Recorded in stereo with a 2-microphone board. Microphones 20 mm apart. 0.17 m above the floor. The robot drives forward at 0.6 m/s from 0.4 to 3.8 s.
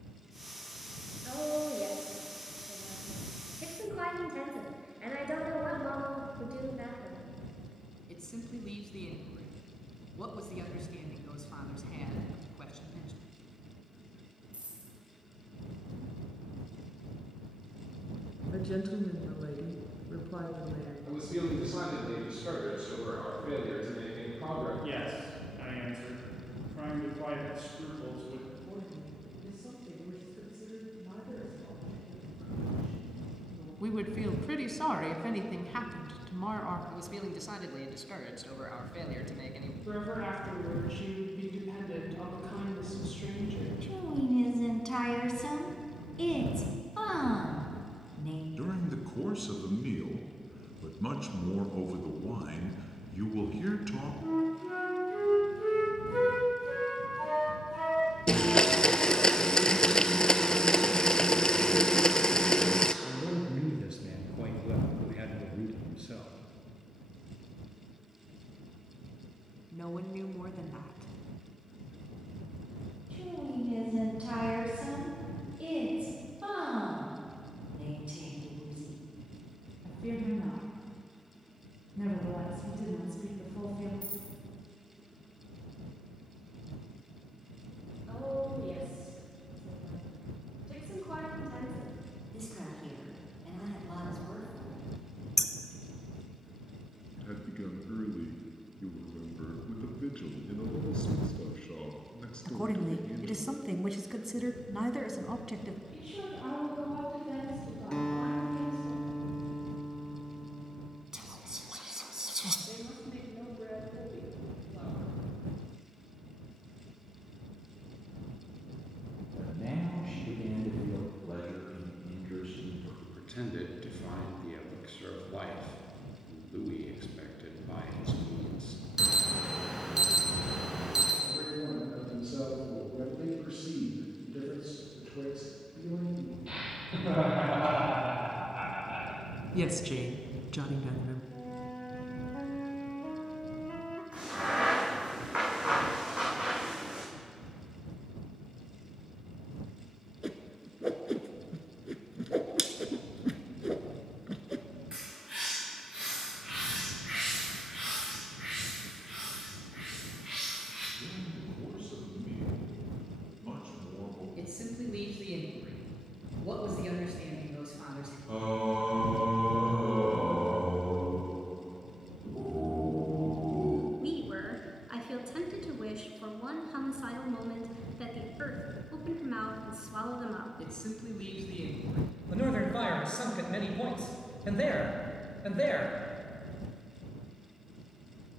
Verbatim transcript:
Oh, yes. It's been quite intensive, and I don't know what Mama would do without her. It simply leaves the inquiry. What was the understanding those fathers had of the question mentioned? A gentleman, my lady, replied the man. I was feeling decidedly discouraged over our failure to make any progress. Yes, I answered, trying to quiet the scruples with it is something which is considered neither as we would feel pretty sorry if anything happened to mar our... I was feeling decidedly discouraged over our failure to make any... Forever afterward, she would be dependent on the kindness of strangers. Killing isn't tiresome. It's fun. During the course of the meal, but much more over the wine, you will hear talk. Lord knew this man quite well, who had no root himself. No one knew more than that. Chewing isn't tiresome. It's fun. I fear him not. Nevertheless, he did not speak the full feelings. Oh, yes. Dixon quite intensive. This crowd here, and I have Lana's word for it. It had begun early, you remember, with a vigil in a little sweet-stuff shop next door. Accordingly, it is something which is considered neither as an object of... You should, I will go out to Venice to buy. Pretended to find the elixir of life Louis expected by its means. Every one of themselves will readily perceive the difference betwixt feeling and... Yes, Jane, jotting down the What was the understanding those fathers had? We were, I feel tempted to wish for one homicidal moment that the earth would open her mouth and swallow them up. It simply leaves the inquiry. The northern fire has sunk at many points, and there, and there.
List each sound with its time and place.
1.2 s a woman speaking: 60° right (ahead or behind), 2.5 m; by 7.2 s 55° right (ahead or behind), 3 m
8.1 s a man speaking: 30° left (ahead or behind), 1.4 m
14.5 s a dropped coin: 80° right, 2.5 m
18.5 s a woman speaking: 35° left (ahead or behind), 2 m
21.1 s a man speaking: 65° right (ahead or behind), 6 m
24.8 s a man speaking: 30° right (ahead or behind), 4.5 m
28.5 s a woman speaking: 40° right (ahead or behind), 4 m
33.8 s a woman speaking: 15° left (ahead or behind), 1.0 m
36.9 s a man speaking: 5° right (ahead or behind), 1.0 m
39.9 s a woman speaking: 10° left (ahead or behind), 4.5 m
43.8 s a woman speaking: 25° left (ahead or behind), 1.4 m
48.6 s a man speaking: 10° right (ahead or behind), 1.6 m
54.2 s a flute: 20° right (ahead or behind), 5 m
58.3 s a blender: 45° left (ahead or behind), 0.6 m
63.0 s a man speaking: 50° right (ahead or behind), 2 m
69.7 s a woman speaking: 35° left (ahead or behind), 1.2 m
73.1 s a woman speaking: 80° right, 5.5 m
79.8 s a woman speaking: 5° right (ahead or behind), 7 m
84.0 s a dropped coin: 90° left, 0.8 m
88.1 s a woman speaking: 40° right (ahead or behind), 5.5 m
92.3 s a woman speaking: 10° left (ahead or behind), 6 m
95.4 s hammering: 15° left (ahead or behind), 0.8 m
97.2 s a man speaking: 55° left (ahead or behind), 1.9 m
102.5 s a woman speaking: 20° right (ahead or behind), 1.0 m
105.9 s a woman speaking: 35° right (ahead or behind), 4.5 m
107.9 s a guitar: 35° left (ahead or behind), 1.7 m
111.1 s whispering: 30° right (ahead or behind), 1.3 m
112.7 s a woman speaking: 60° left (ahead or behind), 2 m
119.3 s a man speaking: 15° left (ahead or behind), 2.5 m
123.0 s a man speaking: 45° left (ahead or behind), 2.5 m
129.0 s an alarm: 20° right (ahead or behind), 2 m
131.2 s a man speaking: 30° right (ahead or behind), 7 m
136.5 s laughter: 50° right (ahead or behind), 5 m
139.5 s a woman speaking: 5° left (ahead or behind), 1.2 m
141.3 s a flute: 60° left (ahead or behind), 1.3 m
144.1 s a crack: 70° right (ahead or behind), 5.5 m
150.2 s a whoosh: 25° right (ahead or behind), 0.8 m
154.9 s a bird: 30° right (ahead or behind), 4 m
161.0 s a man speaking: 65° right (ahead or behind), 5 m
164.4 s a man speaking: 50° right (ahead or behind), 3.5 m
168.3 s singing: 75° right (ahead or behind), 4 m
173.9 s a woman speaking: 35° right (ahead or behind), 1.9 m
180.6 s a man speaking: 45° left (ahead or behind), 2.5 m
182.3 s a man speaking: 50° left (ahead or behind), 2.5 m